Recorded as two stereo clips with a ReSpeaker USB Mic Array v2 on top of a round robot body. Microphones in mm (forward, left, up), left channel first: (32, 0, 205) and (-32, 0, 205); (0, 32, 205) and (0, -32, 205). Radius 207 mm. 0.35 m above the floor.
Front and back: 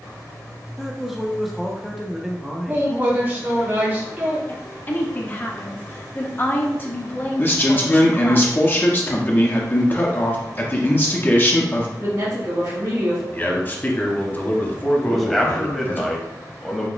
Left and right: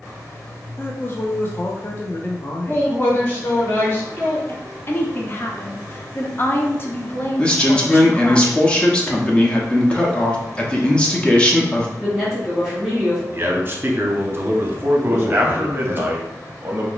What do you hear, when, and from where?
0.8 s a man speaking: 100° left, 0.9 m
2.7 s a woman speaking: 135° left, 1.8 m
4.5 s a woman speaking: 50° left, 1.1 m
7.4 s a man speaking: 30° left, 1.3 m
12.0 s a woman speaking: straight behind, 2 m
13.3 s a man speaking: 50° right, 1.2 m
15.0 s a man speaking: 80° right, 1.2 m